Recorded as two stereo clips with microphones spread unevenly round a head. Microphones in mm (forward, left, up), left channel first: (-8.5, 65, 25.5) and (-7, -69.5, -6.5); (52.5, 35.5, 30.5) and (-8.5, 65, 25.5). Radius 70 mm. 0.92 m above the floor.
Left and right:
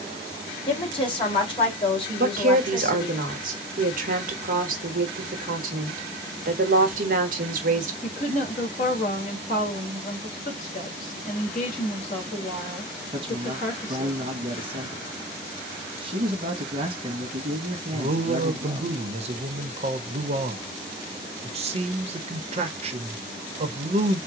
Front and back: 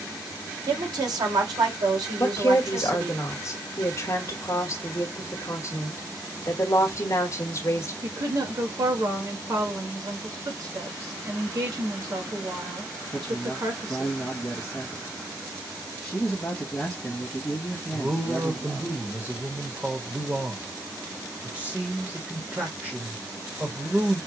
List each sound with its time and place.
0.7 s a woman speaking: 150° left, 2 m
2.2 s a woman speaking: 85° right, 1.4 m
8.0 s a woman speaking: 130° left, 2 m
13.1 s a man speaking: 115° right, 1.5 m
17.9 s a man speaking: 130° right, 1.0 m